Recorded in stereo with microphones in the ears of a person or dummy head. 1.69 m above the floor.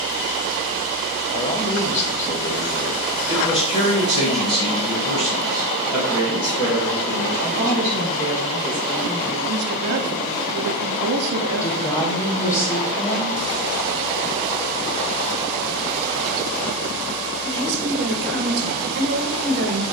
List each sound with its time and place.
1.3 s a man speaking: 30° left (ahead or behind), 0.7 m
3.3 s a man speaking: 35° left (ahead or behind), 1.4 m
5.9 s a man speaking: 40° left (ahead or behind), 1.1 m
7.4 s a woman speaking: 40° left (ahead or behind), 1.8 m
9.5 s a woman speaking: 55° right (ahead or behind), 0.6 m
11.6 s a woman speaking: 15° left (ahead or behind), 1.0 m
17.4 s a woman speaking: 55° right (ahead or behind), 0.7 m